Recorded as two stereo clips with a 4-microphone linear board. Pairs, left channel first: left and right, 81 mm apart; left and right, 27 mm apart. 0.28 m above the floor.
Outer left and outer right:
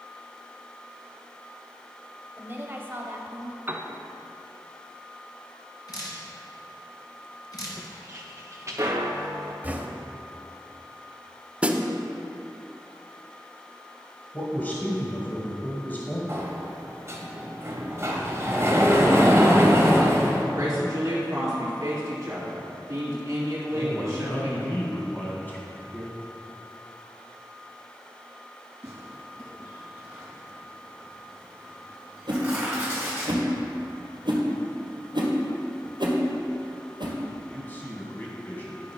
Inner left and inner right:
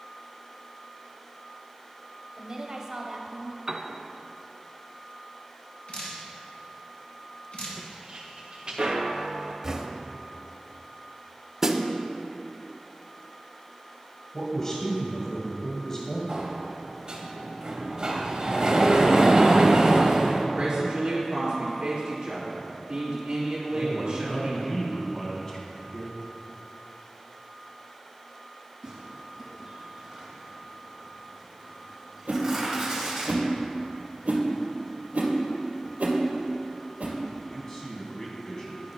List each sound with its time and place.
2.4 s a woman speaking: 30° right (ahead or behind), 1.0 m; by 3.6 s 25° right (ahead or behind), 1.0 m
3.7 s a piano: 25° right (ahead or behind), 0.8 m
5.9 s dripping: 55° left (ahead or behind), 1.9 m
7.8 s footsteps: 15° right (ahead or behind), 1.2 m; by 9.5 s 40° right (ahead or behind), 2.5 m
9.6 s knocking: 20° right (ahead or behind), 0.7 m
11.6 s a snare drum: 15° right (ahead or behind), 0.6 m
14.3 s a man speaking: 25° left (ahead or behind), 1.3 m
16.3 s a sliding door: 35° right (ahead or behind), 1.2 m
20.6 s a woman speaking: 30° right (ahead or behind), 3 m
23.7 s a man speaking: 25° left (ahead or behind), 2 m
28.8 s tearing paper: 15° right (ahead or behind), 3 m
32.3 s a whoosh: 75° right (ahead or behind), 1.9 m
37.5 s a man speaking: 25° left (ahead or behind), 2 m